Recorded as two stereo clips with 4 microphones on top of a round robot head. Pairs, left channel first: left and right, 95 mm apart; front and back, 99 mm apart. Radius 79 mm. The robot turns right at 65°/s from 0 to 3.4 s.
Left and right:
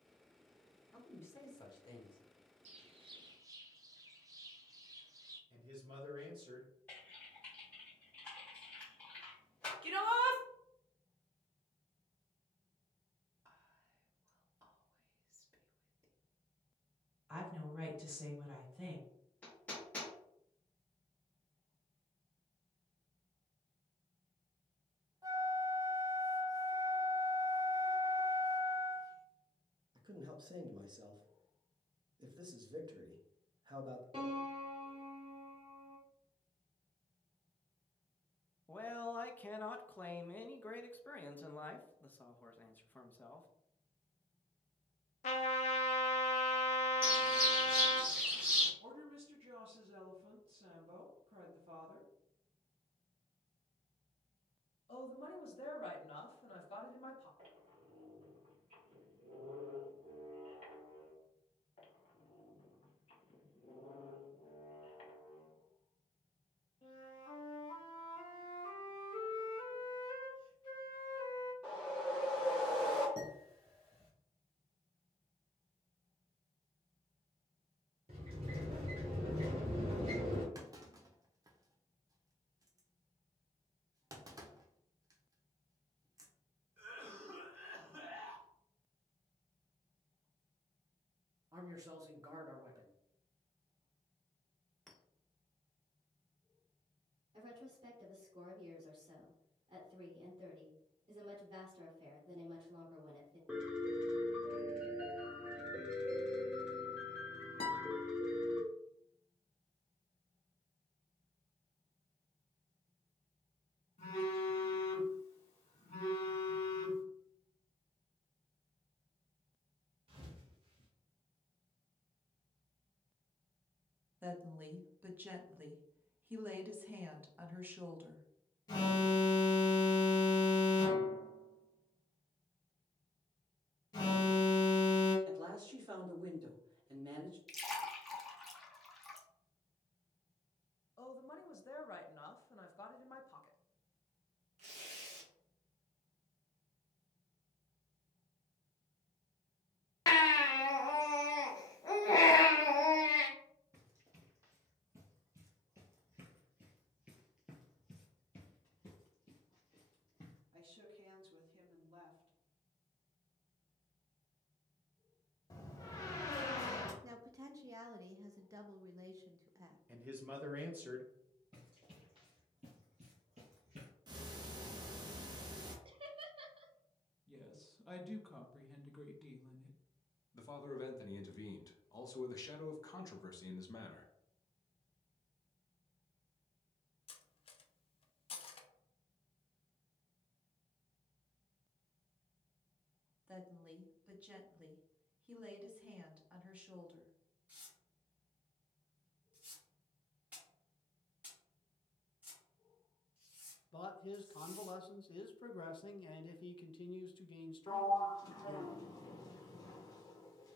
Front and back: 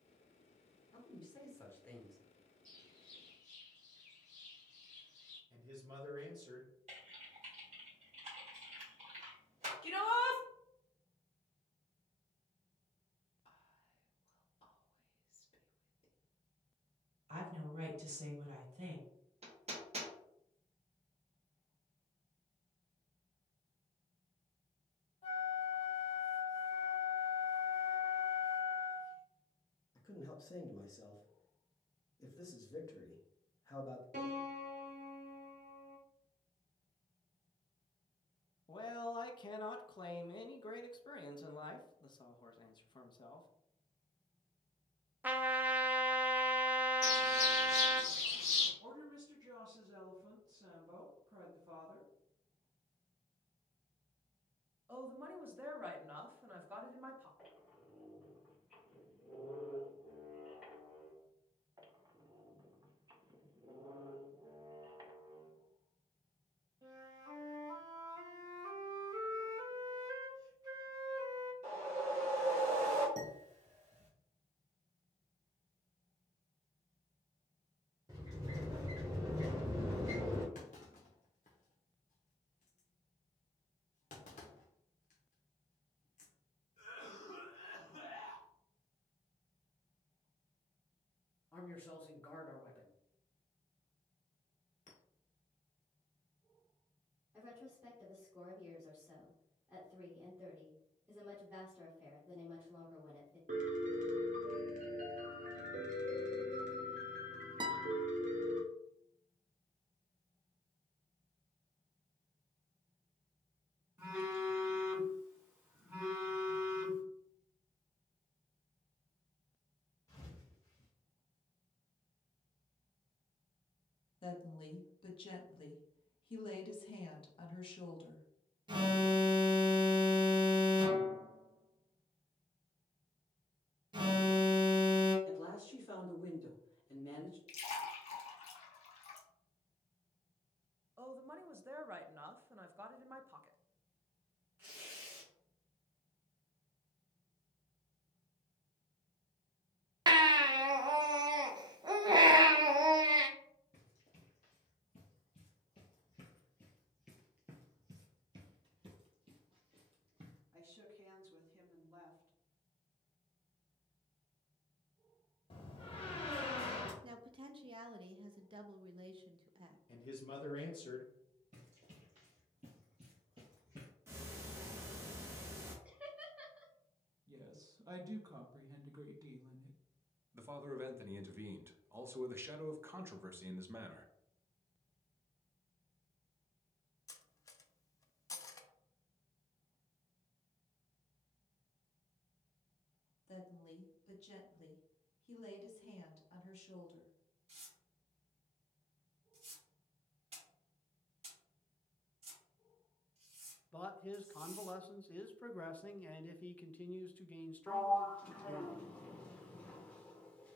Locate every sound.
0.9 s a man speaking: 10° left, 1.5 m; by 2.2 s 95° left, 1.5 m
2.6 s a bird: 85° right, 0.7 m; by 5.4 s 35° right, 0.7 m
5.5 s a man speaking: 130° right, 1.7 m
6.9 s typing on a keyboard: 170° left, 1.8 m
9.8 s a shout: 55° right, 2.0 m
13.4 s whispering: 30° right, 2 m
17.3 s a woman speaking: 175° right, 2.5 m
19.4 s hammering: 165° left, 1.1 m
25.2 s a flute: 35° right, 1.0 m
29.9 s a man speaking: 55° right, 1.0 m
34.1 s a piano: 150° right, 0.6 m
38.7 s a man speaking: 25° left, 0.8 m
45.2 s a trumpet: 105° left, 0.5 m
47.0 s a bird: 15° right, 2.5 m
48.8 s a woman speaking: 120° right, 1.4 m
54.9 s a woman speaking: 110° left, 1.3 m
57.4 s a squeak: 90° right, 1.9 m
61.8 s a squeak: 125° left, 0.8 m
66.8 s a flute: 130° left, 1.1 m
71.6 s a whoosh: 175° right, 2 m
73.2 s dishes clattering: 175° left, 1.3 m
78.1 s a sliding door: 115° right, 0.7 m
80.5 s a clunk: 40° right, 0.7 m
86.8 s a cough: 25° right, 2.5 m
91.5 s a man speaking: 65° right, 0.9 m
94.9 s a clink: straight ahead, 1.3 m
97.3 s a woman speaking: 105° right, 1.8 m
103.5 s a piano: 170° right, 0.8 m
107.6 s a guitar: 130° left, 0.6 m
114.0 s a phone buzzing: 110° left, 1.7 m
120.1 s a thud: 70° right, 0.9 m
124.2 s a woman speaking: 25° right, 1.0 m
128.7 s an alarm: 140° left, 0.9 m
135.2 s a woman speaking: 55° right, 2.0 m
137.5 s a splash: straight ahead, 1.1 m
141.0 s a woman speaking: 125° left, 0.6 m
144.6 s tearing paper: 105° right, 1.1 m
150.1 s a baby crying: 140° left, 0.7 m
153.7 s running footsteps: 35° right, 1.9 m; by 160.4 s 155° left, 1.8 m
160.5 s a woman speaking: 115° right, 1.5 m
165.5 s a door slam: 35° left, 1.1 m
167.0 s a woman speaking: 145° right, 0.5 m
169.9 s a man speaking: 20° right, 0.7 m
171.5 s running footsteps: 155° right, 2 m; by 173.9 s 105° right, 1.3 m
174.1 s ticking: 120° right, 0.9 m
175.8 s laughter: 105° right, 0.6 m
177.3 s a woman speaking: straight behind, 0.8 m
180.3 s a man speaking: 125° left, 0.7 m
187.1 s cutlery clinking: 60° left, 0.7 m
193.3 s a woman speaking: 15° right, 1.4 m
197.5 s tearing paper: 165° right, 1.7 m
203.7 s a man speaking: 75° left, 0.7 m
207.7 s a sliding door: 70° left, 0.5 m